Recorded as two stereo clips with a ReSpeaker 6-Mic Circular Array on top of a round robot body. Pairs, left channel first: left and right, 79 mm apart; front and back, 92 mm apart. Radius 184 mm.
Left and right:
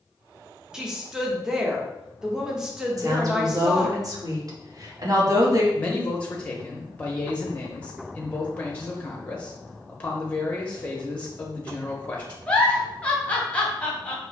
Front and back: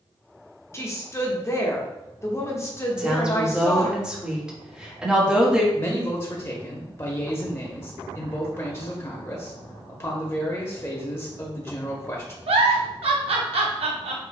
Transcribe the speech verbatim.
She stood there. The woman stood there, and I saw. Sounds were low and sweet, and although they many votes were taken, by yeas and nays, in both branches of Congress, upon the various phases of the general question.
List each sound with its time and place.
0.7 s a woman speaking: 15° right, 1.2 m
3.0 s a woman speaking: 100° right, 1.5 m
5.8 s a man speaking: 30° left, 0.9 m
12.5 s a giggle: 165° left, 0.6 m